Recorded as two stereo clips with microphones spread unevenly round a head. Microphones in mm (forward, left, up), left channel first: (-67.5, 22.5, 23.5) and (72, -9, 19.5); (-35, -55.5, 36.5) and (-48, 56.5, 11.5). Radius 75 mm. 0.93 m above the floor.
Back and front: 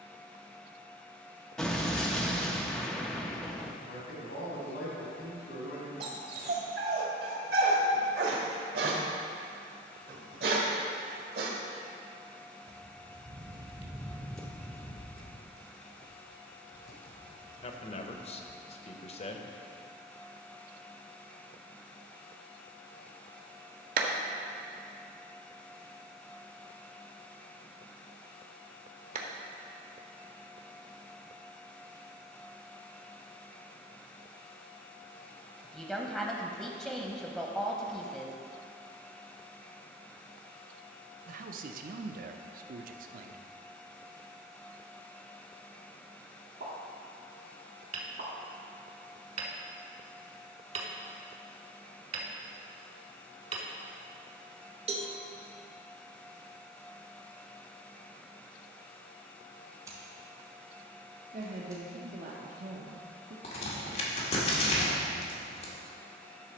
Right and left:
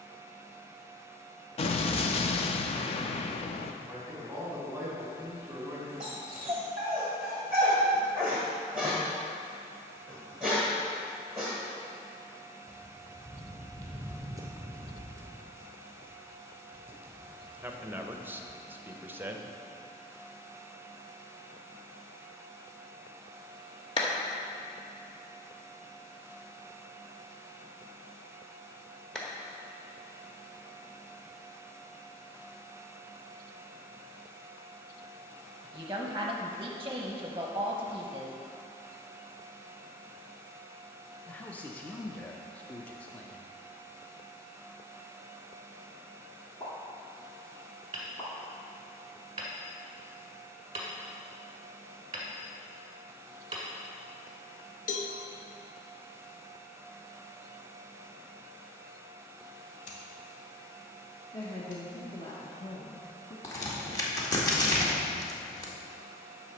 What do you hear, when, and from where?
1.6 s an explosion: 110° right, 0.6 m
3.8 s a man speaking: straight behind, 3 m
6.0 s a dog barking: 5° left, 1.6 m
12.7 s footsteps: 15° left, 1.3 m; by 18.6 s 175° left, 2.5 m
17.6 s a man speaking: 145° left, 0.9 m
24.0 s a clap: 25° right, 1.0 m
29.1 s a clap: 10° left, 1.0 m
35.6 s a woman speaking: 70° left, 0.9 m
41.3 s a man speaking: straight ahead, 0.6 m
46.6 s a pop: 25° right, 2 m
47.9 s hammering: 30° left, 1.2 m
54.9 s a cowbell: 60° right, 0.9 m
59.9 s scissors: 85° right, 1.7 m
61.3 s a woman speaking: 15° right, 0.9 m
63.4 s a crack: 145° right, 1.8 m